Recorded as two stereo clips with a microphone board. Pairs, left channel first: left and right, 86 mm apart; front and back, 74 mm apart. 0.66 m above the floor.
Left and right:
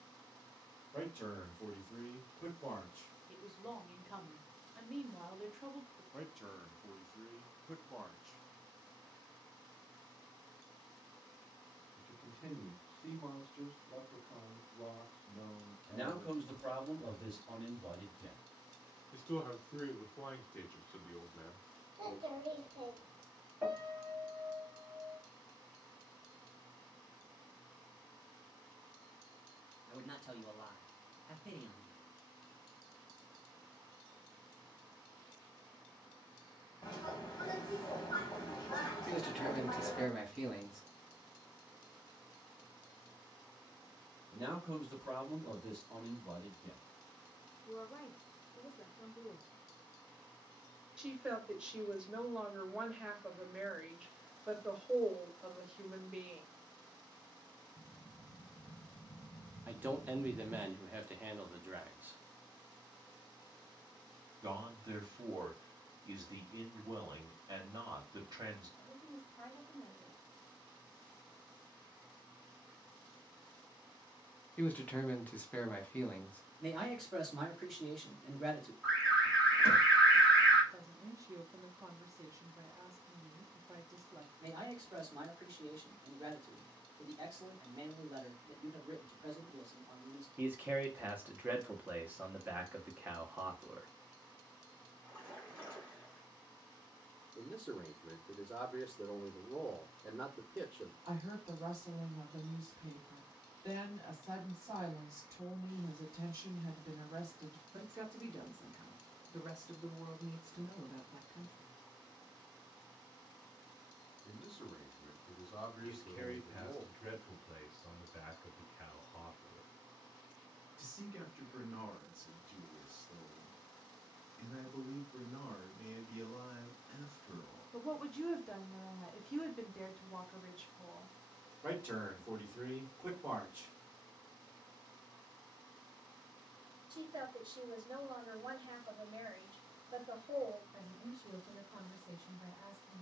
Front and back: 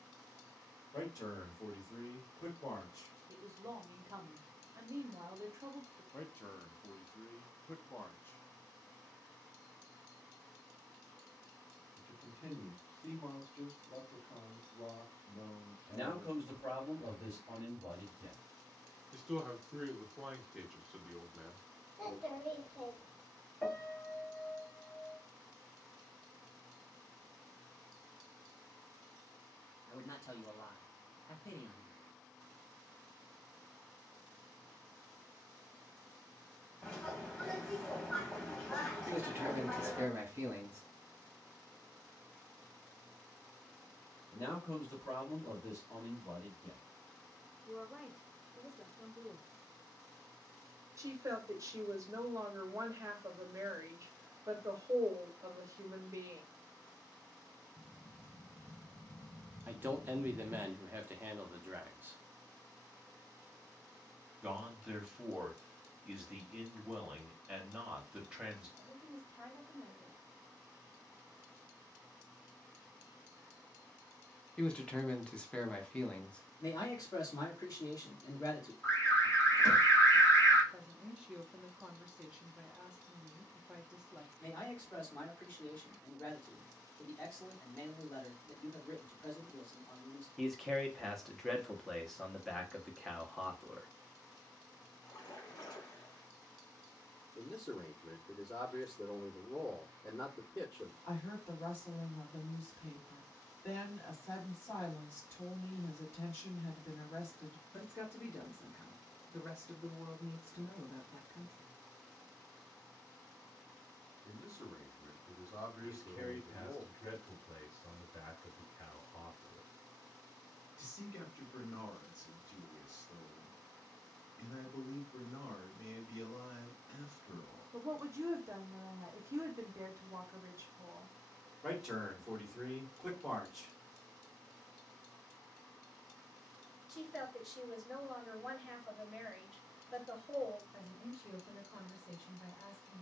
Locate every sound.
0.9 s a man speaking: 20° left, 1.1 m
3.3 s a woman speaking: 175° right, 0.7 m
6.1 s a man speaking: straight ahead, 0.5 m
12.0 s a man speaking: straight ahead, 1.3 m
15.9 s a man speaking: 20° right, 1.8 m
19.1 s a man speaking: 105° left, 0.6 m
22.0 s a child speaking: 90° right, 0.9 m
23.6 s a piano: 50° right, 1.0 m
29.9 s a man speaking: 5° left, 0.6 m
36.8 s a bird: 75° left, 1.0 m
39.1 s a man speaking: 175° right, 1.2 m
44.3 s a man speaking: 40° right, 1.6 m
47.6 s a woman speaking: 110° left, 0.6 m
51.0 s a woman speaking: 165° right, 0.8 m
57.8 s an explosion: 15° right, 2 m
59.7 s a man speaking: 140° right, 0.5 m
64.4 s a man speaking: 105° right, 0.9 m
68.8 s a woman speaking: 40° right, 1.5 m
74.6 s a man speaking: 50° left, 0.5 m
76.6 s a man speaking: straight ahead, 1.5 m
78.8 s an alarm: 15° right, 1.8 m
80.7 s a woman speaking: 110° right, 0.6 m
84.4 s a man speaking: 60° right, 1.8 m
90.4 s a man speaking: 85° right, 0.6 m
95.0 s a splash: 25° right, 1.5 m
97.3 s a man speaking: 30° right, 1.3 m
101.0 s a woman speaking: 50° right, 1.9 m
107.7 s a woman speaking: 40° right, 1.2 m
114.2 s a man speaking: 15° right, 1.9 m
115.8 s a man speaking: 15° right, 2 m
120.8 s a man speaking: 20° right, 1.4 m
127.7 s a woman speaking: 170° left, 0.6 m
131.6 s a man speaking: 100° right, 1.2 m
136.9 s a woman speaking: 90° right, 1.0 m
140.7 s a woman speaking: 45° right, 1.5 m